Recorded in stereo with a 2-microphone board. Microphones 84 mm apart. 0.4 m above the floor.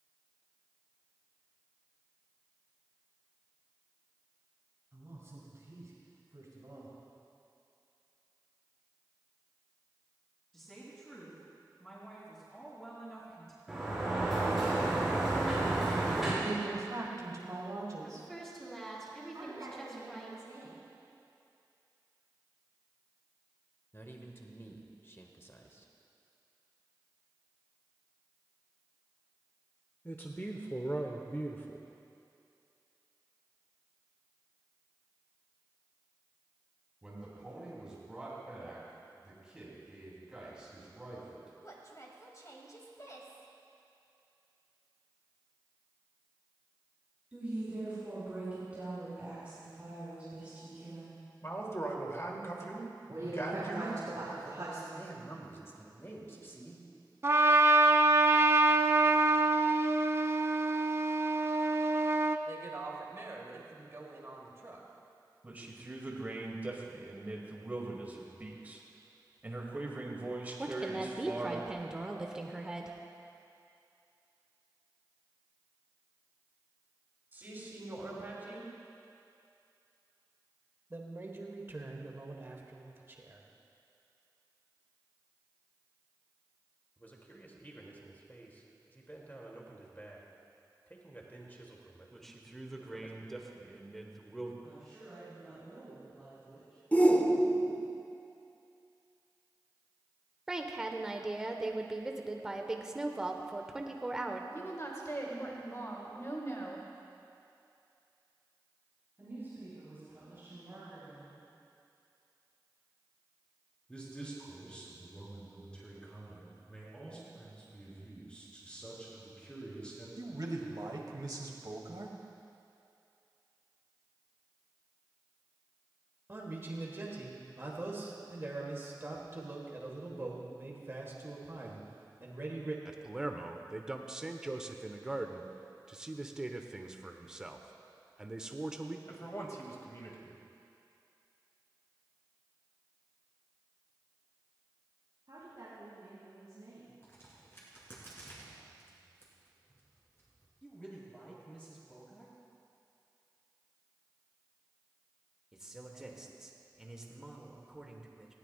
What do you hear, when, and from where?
4.9 s a man speaking: 35° right (ahead or behind), 4.5 m; by 7.0 s 55° right (ahead or behind), 4 m
10.5 s a woman speaking: 15° left (ahead or behind), 3.5 m
13.7 s a sliding door: 5° right (ahead or behind), 5 m
16.4 s a woman speaking: 55° right (ahead or behind), 2.5 m
18.0 s a woman speaking: 5° left (ahead or behind), 3.5 m
19.3 s a woman speaking: 50° right (ahead or behind), 4.5 m
23.9 s a man speaking: 35° left (ahead or behind), 1.3 m
30.1 s a man speaking: 25° left (ahead or behind), 0.8 m
37.0 s a man speaking: 10° right (ahead or behind), 3.5 m
41.6 s a woman speaking: 45° left (ahead or behind), 1.9 m
47.3 s a woman speaking: 20° right (ahead or behind), 4 m
51.4 s a woman speaking: 40° left (ahead or behind), 1.7 m
53.1 s a woman speaking: 55° right (ahead or behind), 2.5 m
54.9 s a man speaking: 35° left (ahead or behind), 2.0 m
57.2 s a trumpet: 35° right (ahead or behind), 0.5 m
62.5 s a woman speaking: 35° right (ahead or behind), 1.9 m
65.4 s a man speaking: 25° right (ahead or behind), 1.8 m
70.6 s a woman speaking: 10° right (ahead or behind), 0.8 m
77.3 s a man speaking: 25° right (ahead or behind), 3 m
80.9 s a man speaking: 30° right (ahead or behind), 1.5 m
87.0 s a man speaking: 25° left (ahead or behind), 1.6 m
92.1 s a man speaking: 5° left (ahead or behind), 1.3 m
94.6 s a woman speaking: centre (ahead or behind), 5.5 m
96.9 s a shout: 20° left (ahead or behind), 0.8 m
100.5 s a woman speaking: 10° right (ahead or behind), 0.9 m
104.5 s a woman speaking: 40° left (ahead or behind), 1.8 m
109.2 s a woman speaking: 30° right (ahead or behind), 5.5 m
113.9 s a man speaking: 15° left (ahead or behind), 4.5 m
120.2 s a man speaking: 60° right (ahead or behind), 1.8 m
126.3 s a man speaking: 30° right (ahead or behind), 1.7 m
132.8 s a man speaking: 10° right (ahead or behind), 0.8 m
139.1 s a man speaking: 45° left (ahead or behind), 1.8 m
145.3 s a woman speaking: 65° right (ahead or behind), 3 m
147.0 s a crack: 35° left (ahead or behind), 3 m
150.6 s a man speaking: 20° left (ahead or behind), 2.0 m
155.5 s a man speaking: 10° right (ahead or behind), 1.4 m